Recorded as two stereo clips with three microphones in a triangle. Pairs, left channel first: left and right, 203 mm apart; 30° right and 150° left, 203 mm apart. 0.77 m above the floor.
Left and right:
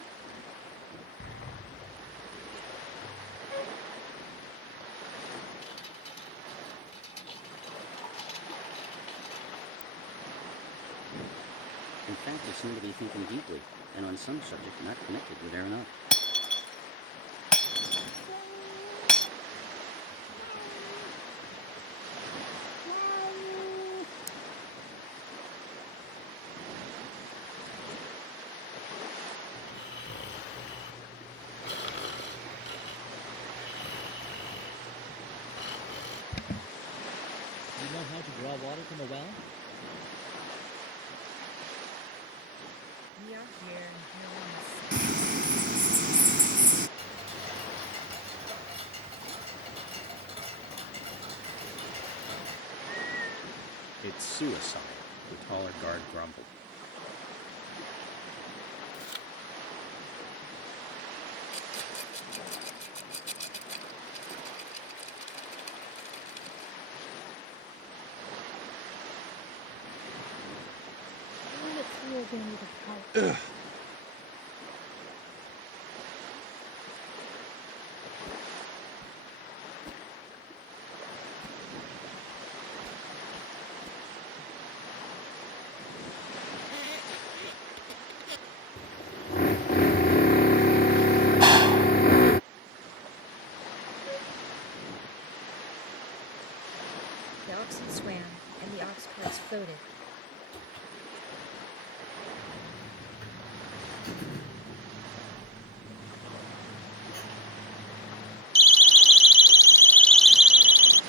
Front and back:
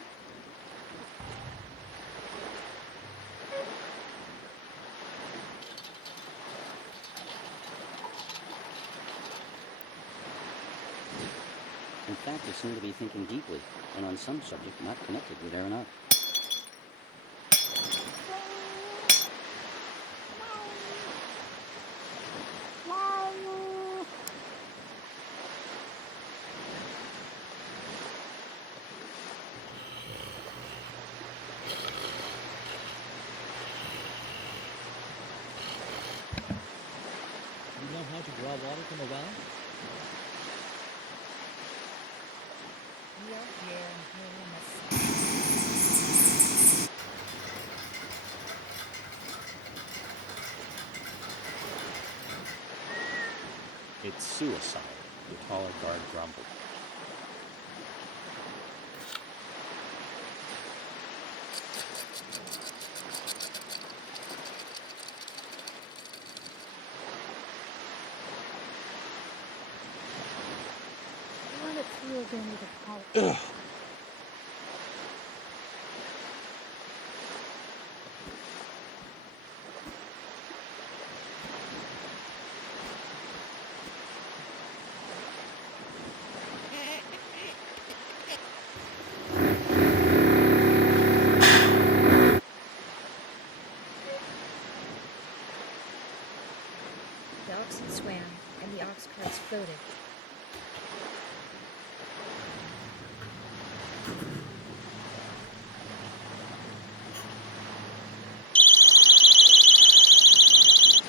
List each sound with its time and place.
1.2 s a sliding door: 95° left
3.5 s a flute: 70° left
5.6 s dripping: 30° left
9.8 s a ringtone: 75° left
12.1 s a man speaking: 90° right
16.1 s breaking glass: 175° left
18.3 s a cat meowing: 50° left
24.3 s scissors: 15° left
29.6 s snoring: 115° left
36.3 s an alarm: 50° left
37.8 s a man speaking: 30° left
43.2 s a woman speaking: 85° right
44.9 s a bird: 70° right
47.0 s ticking: 30° right
52.7 s a cat meowing: 55° right
54.0 s a man speaking: 100° left
58.9 s chewing: 115° right
61.5 s a rattle: 35° left
71.5 s a woman speaking: 50° left
73.1 s a gasp: 90° right
78.3 s a whoosh: 100° right
86.6 s a squeak: 75° right
88.8 s a drill: 125° left
91.4 s a gunshot: 25° right
94.0 s a flute: 15° left
97.5 s a woman speaking: 60° right
98.8 s a cupboard door: 25° left
102.4 s a buzzer: 50° left
108.5 s a siren: 50° left; by 111.0 s 15° right